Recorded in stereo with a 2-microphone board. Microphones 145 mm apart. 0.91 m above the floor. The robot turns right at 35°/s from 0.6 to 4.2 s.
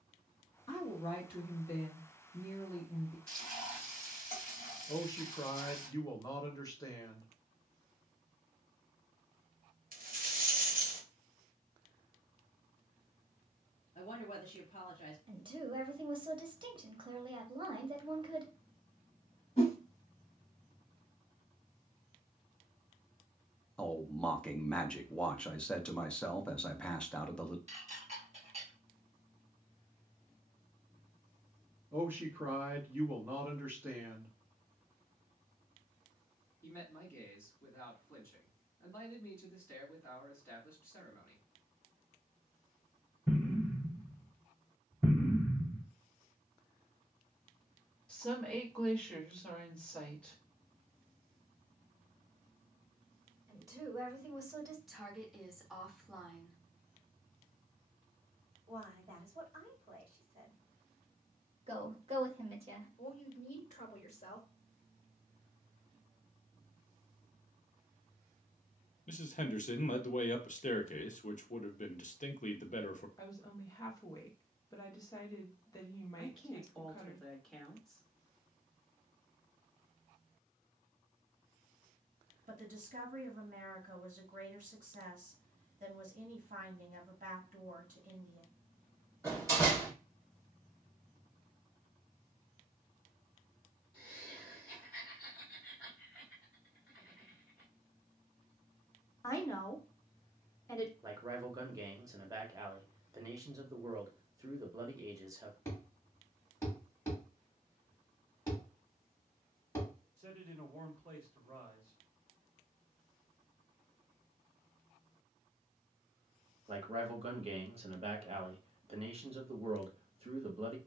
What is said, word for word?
I will write to him then, nearly in the... Oh, she cried, you will not understand. I wonder whether she apologized. And two, everything was so distinct and clearly outlined that one could... Oh, mocking magic watch, I said to myself as I passed out of the little... Oh, she cried, you will not understand. He met my gaze without flinching, and lighted me to the stair with our established ceremony. Some eight glaciers are in sight. And two, everything was so dis- Target is offline. Why, that is what I play, she said. Go, go with him, Mitya. Oh, you need trouble yourself. Missus Henderson led the way up a staircase, which would have been distinctly the better for... I was only half awake, but I decided that he might I can't take the alter cutter. The accounts. But the discovery of America was a greater success than was any finding of a back door to India. I know. And it... Like rival gun gangs in a back alley, the nations of the world, through the bloody ages, have... Set it in a warm place to rise. Like rival gun gangs in a back alley, the nations of the world, through the bloody...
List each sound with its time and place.
0.7 s a woman speaking: 35° left, 1.1 m; by 3.2 s 125° left, 1.1 m
3.3 s frying: 170° left, 2.5 m; by 5.9 s 155° right, 2.5 m
4.9 s a man speaking: 25° left (ahead or behind), 0.8 m
9.9 s a rattle: 65° right (ahead or behind), 1.1 m
13.9 s a woman speaking: 50° left (ahead or behind), 1.2 m
15.3 s a woman speaking: 30° right (ahead or behind), 0.8 m
19.6 s a whoosh: 40° left (ahead or behind), 1.0 m
23.8 s a man speaking: 5° left (ahead or behind), 0.5 m
27.7 s dishes clattering: 45° right (ahead or behind), 2 m
31.9 s a man speaking: 15° right (ahead or behind), 1.2 m
36.6 s a man speaking: 15° left (ahead or behind), 1.6 m
43.3 s an explosion: centre (ahead or behind), 0.7 m
48.1 s a woman speaking: 5° left (ahead or behind), 1.5 m
53.5 s a woman speaking: 20° right (ahead or behind), 2.5 m
54.9 s a woman speaking: centre (ahead or behind), 1.4 m
58.7 s a woman speaking: 45° right (ahead or behind), 2 m
61.7 s a woman speaking: 40° right (ahead or behind), 1.4 m
63.0 s a woman speaking: 50° left (ahead or behind), 1.2 m
69.1 s a man speaking: 55° left (ahead or behind), 0.6 m
73.2 s a woman speaking: 25° left (ahead or behind), 0.9 m
76.2 s a woman speaking: centre (ahead or behind), 1.7 m
82.5 s a woman speaking: 55° right (ahead or behind), 1.7 m
89.2 s a door slam: 20° right (ahead or behind), 1.8 m
93.9 s laughter: 20° right (ahead or behind), 2 m
99.2 s a woman speaking: 20° left (ahead or behind), 0.6 m
101.0 s a man speaking: 20° right (ahead or behind), 0.7 m
105.7 s a thud: 15° left (ahead or behind), 1.2 m
110.2 s a man speaking: 35° right (ahead or behind), 1.9 m
116.7 s a man speaking: 40° right (ahead or behind), 0.9 m